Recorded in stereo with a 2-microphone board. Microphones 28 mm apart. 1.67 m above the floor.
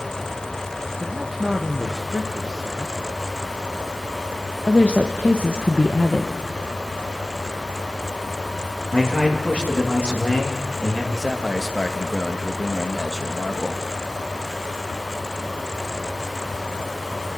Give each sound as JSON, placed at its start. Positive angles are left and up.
{"t": 1.0, "sound": "a man speaking", "side_deg": -15, "distance_m": 1.3}
{"t": 4.7, "sound": "a woman speaking", "side_deg": 55, "distance_m": 1.2}
{"t": 8.9, "sound": "a man speaking", "side_deg": 55, "distance_m": 3.0}
{"t": 11.1, "sound": "a man speaking", "side_deg": 15, "distance_m": 1.7}